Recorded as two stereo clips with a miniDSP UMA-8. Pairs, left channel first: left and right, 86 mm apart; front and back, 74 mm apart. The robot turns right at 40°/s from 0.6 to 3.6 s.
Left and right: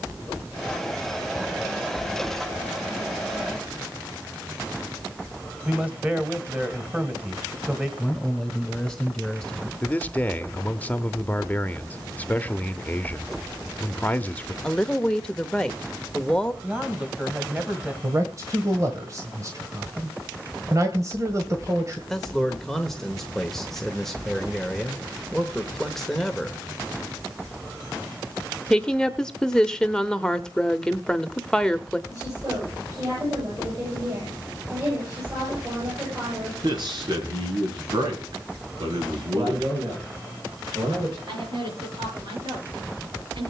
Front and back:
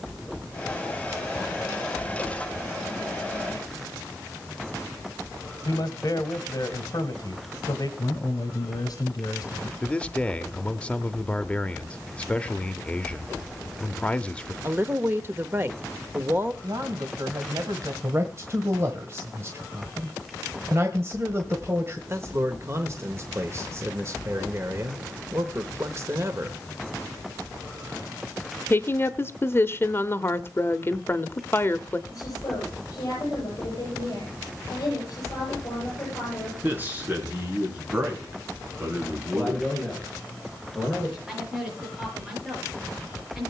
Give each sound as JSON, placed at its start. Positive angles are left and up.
{"t": 5.7, "sound": "a man speaking", "azimuth_deg": -20, "distance_m": 2.0}
{"t": 8.0, "sound": "a man speaking", "azimuth_deg": 5, "distance_m": 1.5}
{"t": 9.8, "sound": "a man speaking", "azimuth_deg": 50, "distance_m": 0.8}
{"t": 14.6, "sound": "a woman speaking", "azimuth_deg": 160, "distance_m": 0.9}
{"t": 16.6, "sound": "a woman speaking", "azimuth_deg": -165, "distance_m": 2.0}
{"t": 18.0, "sound": "a man speaking", "azimuth_deg": -135, "distance_m": 1.6}
{"t": 22.1, "sound": "a man speaking", "azimuth_deg": 175, "distance_m": 1.1}
{"t": 28.7, "sound": "a woman speaking", "azimuth_deg": 15, "distance_m": 0.9}
{"t": 32.1, "sound": "a woman speaking", "azimuth_deg": -40, "distance_m": 9.0}
{"t": 36.6, "sound": "a man speaking", "azimuth_deg": -115, "distance_m": 4.5}
{"t": 39.3, "sound": "a man speaking", "azimuth_deg": -85, "distance_m": 6.0}
{"t": 41.3, "sound": "a woman speaking", "azimuth_deg": -95, "distance_m": 7.0}